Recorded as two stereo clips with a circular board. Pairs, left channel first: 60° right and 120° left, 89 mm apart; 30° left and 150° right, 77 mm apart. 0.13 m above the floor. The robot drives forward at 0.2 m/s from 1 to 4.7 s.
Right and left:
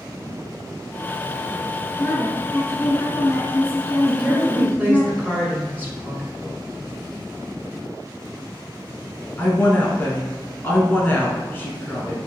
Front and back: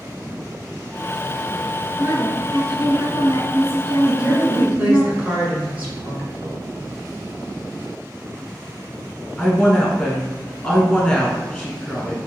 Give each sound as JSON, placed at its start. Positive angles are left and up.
{"t": 2.0, "sound": "a woman speaking", "azimuth_deg": -115, "distance_m": 1.8}
{"t": 4.1, "sound": "a woman speaking", "azimuth_deg": 165, "distance_m": 1.1}
{"t": 9.4, "sound": "a woman speaking", "azimuth_deg": -45, "distance_m": 1.2}